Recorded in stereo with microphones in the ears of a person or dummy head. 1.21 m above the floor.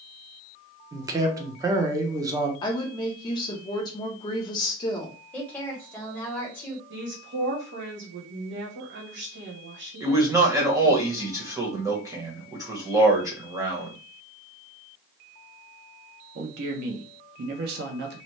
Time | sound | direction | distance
0.9 | a man speaking | 20° right (ahead or behind) | 0.6 m
2.6 | a woman speaking | 20° left (ahead or behind) | 0.8 m
5.3 | a woman speaking | 10° left (ahead or behind) | 0.9 m
6.9 | a woman speaking | 60° right (ahead or behind) | 0.8 m
10.0 | a man speaking | 20° right (ahead or behind) | 0.9 m
16.4 | a man speaking | 60° right (ahead or behind) | 0.6 m